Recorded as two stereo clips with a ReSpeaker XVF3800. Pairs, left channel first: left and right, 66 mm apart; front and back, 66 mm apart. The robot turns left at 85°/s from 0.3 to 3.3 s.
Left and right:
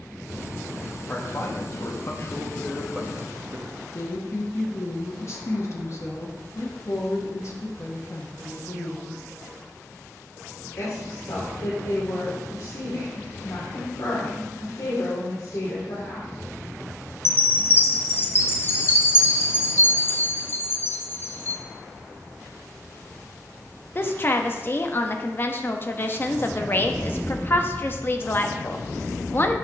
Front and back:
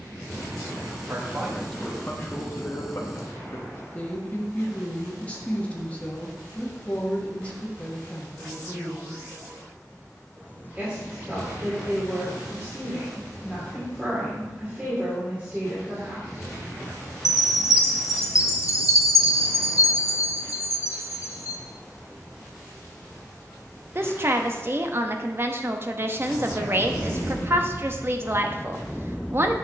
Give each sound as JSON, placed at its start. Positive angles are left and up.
{"t": 1.1, "sound": "a man speaking", "azimuth_deg": 145, "distance_m": 1.0}
{"t": 3.9, "sound": "a woman speaking", "azimuth_deg": 65, "distance_m": 1.5}
{"t": 10.7, "sound": "a woman speaking", "azimuth_deg": 115, "distance_m": 2.0}
{"t": 17.2, "sound": "a chime", "azimuth_deg": 35, "distance_m": 0.8}
{"t": 23.9, "sound": "a woman speaking", "azimuth_deg": 135, "distance_m": 0.8}